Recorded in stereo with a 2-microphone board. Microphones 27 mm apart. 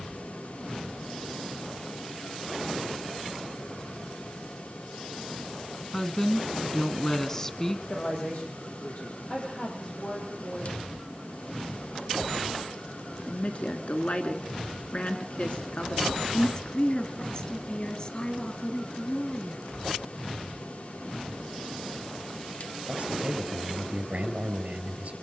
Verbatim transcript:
Husband, don't let us speak. Civilization. I've had his word for you. Mitya, delighted, ran to kiss the company. It's clear Frosty Bear skyrocketed with glory. Frosty Bear would be a grand army man in his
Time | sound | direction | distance
5.9 | a woman speaking | 20° left (ahead or behind) | 2 m
7.9 | a man speaking | 80° left | 9 m
9.3 | a woman speaking | 35° left (ahead or behind) | 10 m
13.3 | a woman speaking | 55° left (ahead or behind) | 2.5 m
16.3 | a woman speaking | 40° left (ahead or behind) | 3 m
22.9 | a man speaking | 50° right (ahead or behind) | 4 m